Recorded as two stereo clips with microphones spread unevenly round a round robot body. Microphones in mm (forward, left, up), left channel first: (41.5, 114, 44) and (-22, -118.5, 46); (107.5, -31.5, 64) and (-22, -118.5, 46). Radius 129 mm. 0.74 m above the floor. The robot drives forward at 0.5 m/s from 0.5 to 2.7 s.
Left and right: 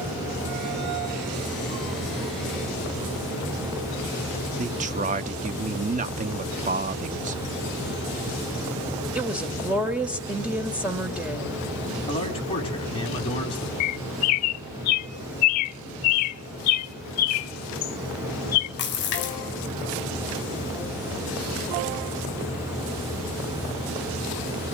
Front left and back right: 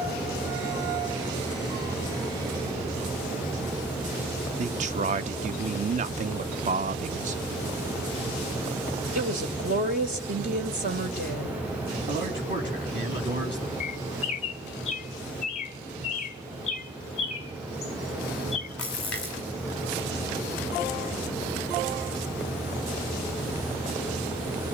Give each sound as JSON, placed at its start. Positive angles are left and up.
{"t": 4.6, "sound": "a man speaking", "azimuth_deg": -160, "distance_m": 0.7}
{"t": 9.2, "sound": "a woman speaking", "azimuth_deg": 170, "distance_m": 2.5}
{"t": 12.1, "sound": "a man speaking", "azimuth_deg": 145, "distance_m": 6.0}
{"t": 13.8, "sound": "a bird", "azimuth_deg": 90, "distance_m": 0.5}
{"t": 18.8, "sound": "a splash", "azimuth_deg": 120, "distance_m": 5.0}